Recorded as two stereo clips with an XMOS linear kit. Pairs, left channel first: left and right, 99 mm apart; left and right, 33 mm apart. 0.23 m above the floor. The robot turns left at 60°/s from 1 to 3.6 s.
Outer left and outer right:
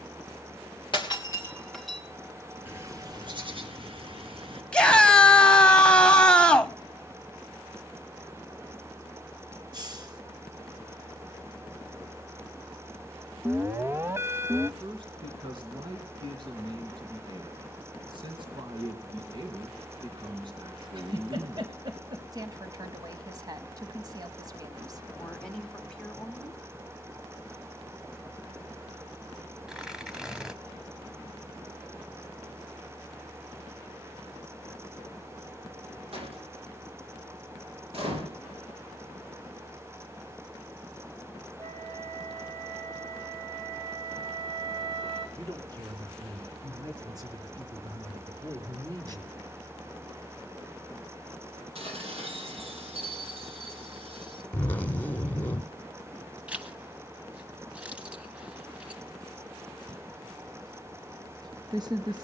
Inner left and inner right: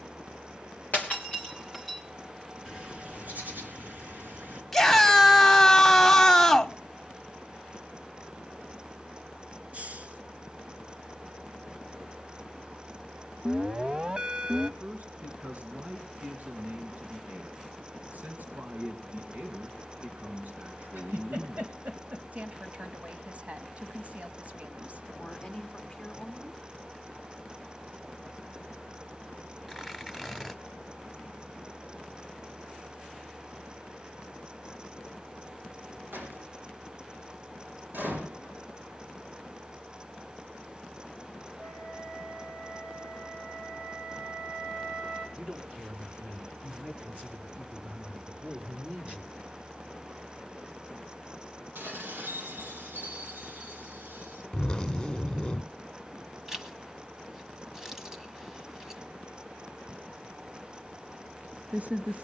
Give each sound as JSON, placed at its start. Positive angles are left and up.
{"t": 0.9, "sound": "breaking glass", "side_deg": 55, "distance_m": 3.0}
{"t": 2.6, "sound": "a bird", "azimuth_deg": -20, "distance_m": 3.5}
{"t": 4.7, "sound": "a scream", "side_deg": 10, "distance_m": 1.2}
{"t": 9.7, "sound": "a hiss", "side_deg": -45, "distance_m": 2.0}
{"t": 13.4, "sound": "an alarm", "side_deg": -25, "distance_m": 0.8}
{"t": 14.8, "sound": "a man speaking", "side_deg": -50, "distance_m": 2.0}
{"t": 20.9, "sound": "a giggle", "side_deg": -50, "distance_m": 3.5}
{"t": 22.3, "sound": "a woman speaking", "side_deg": -40, "distance_m": 1.4}
{"t": 25.2, "sound": "a woman speaking", "side_deg": 10, "distance_m": 1.0}
{"t": 29.7, "sound": "tearing paper", "side_deg": -5, "distance_m": 1.5}
{"t": 36.1, "sound": "a door slam", "side_deg": -80, "distance_m": 8.0}
{"t": 41.6, "sound": "a flute", "side_deg": -45, "distance_m": 5.5}
{"t": 45.4, "sound": "a man speaking", "side_deg": -40, "distance_m": 4.0}
{"t": 51.8, "sound": "dishes clattering", "side_deg": -75, "distance_m": 6.0}
{"t": 54.5, "sound": "a zipper", "side_deg": 20, "distance_m": 1.6}
{"t": 56.5, "sound": "a zipper", "side_deg": -15, "distance_m": 1.7}
{"t": 59.9, "sound": "typing on a keyboard", "side_deg": -45, "distance_m": 1.0}